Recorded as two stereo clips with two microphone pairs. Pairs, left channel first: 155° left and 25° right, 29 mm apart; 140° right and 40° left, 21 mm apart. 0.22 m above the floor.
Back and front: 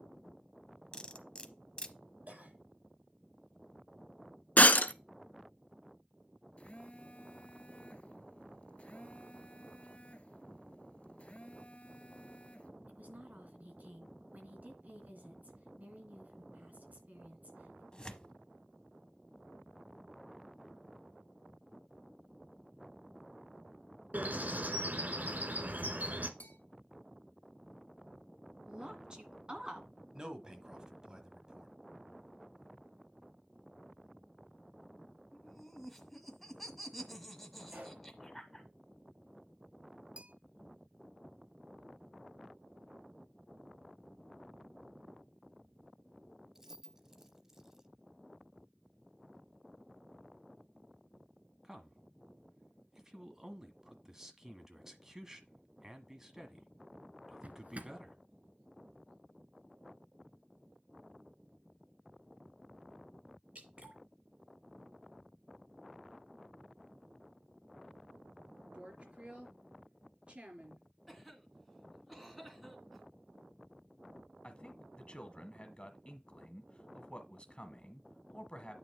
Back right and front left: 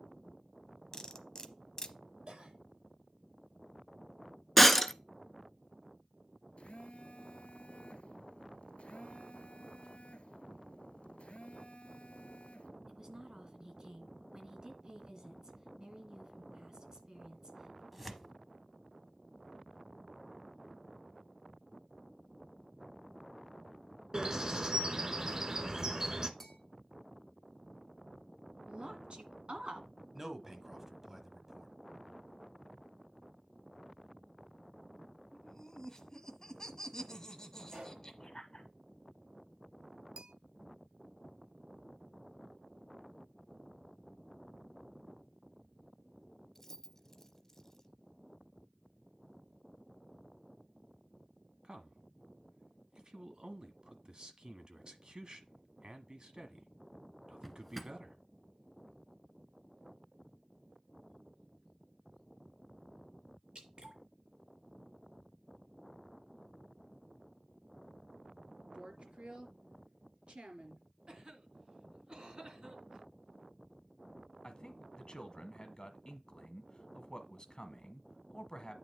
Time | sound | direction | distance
0.9 | cutlery clinking | straight behind | 0.9 m
2.3 | a cough | 15° left | 6.5 m
4.6 | breaking glass | 135° left | 0.6 m
6.6 | a phone buzzing | 160° right | 1.0 m
12.9 | a woman speaking | 10° right | 2.5 m
17.9 | tearing paper | 120° left | 1.0 m
24.1 | a bird | 15° right | 1.0 m
26.4 | a bell | 145° left | 1.8 m
28.7 | a woman speaking | 35° left | 1.7 m
30.1 | a man speaking | 5° right | 1.1 m
35.3 | laughter | 130° right | 1.3 m
37.7 | a pop | 5° left | 4 m
40.2 | a bell | 30° left | 0.6 m
46.5 | keys jangling | 85° right | 0.8 m
51.6 | a man speaking | 50° left | 1.4 m
57.4 | a drawer | 55° right | 0.7 m
63.5 | dripping | 15° left | 4.5 m
68.7 | a woman speaking | 30° left | 3.5 m
71.1 | a cough | 75° left | 2.5 m
74.4 | a man speaking | 170° right | 1.4 m